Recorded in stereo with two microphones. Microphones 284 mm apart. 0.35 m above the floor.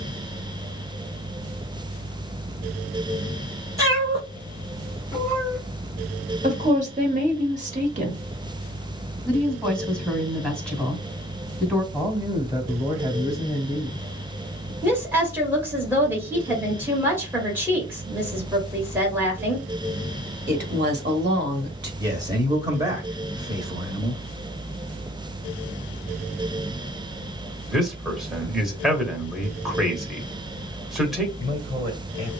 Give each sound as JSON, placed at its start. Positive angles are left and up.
{"t": 3.8, "sound": "a cat meowing", "side_deg": 50, "distance_m": 1.2}
{"t": 6.4, "sound": "a woman speaking", "side_deg": -25, "distance_m": 1.2}
{"t": 9.2, "sound": "a woman speaking", "side_deg": 0, "distance_m": 2.0}
{"t": 11.9, "sound": "a man speaking", "side_deg": -10, "distance_m": 1.4}
{"t": 14.8, "sound": "a woman speaking", "side_deg": -5, "distance_m": 1.4}
{"t": 20.5, "sound": "a woman speaking", "side_deg": -35, "distance_m": 1.2}
{"t": 22.0, "sound": "a man speaking", "side_deg": -15, "distance_m": 1.3}
{"t": 27.7, "sound": "a man speaking", "side_deg": 0, "distance_m": 1.1}
{"t": 31.4, "sound": "a man speaking", "side_deg": -20, "distance_m": 1.8}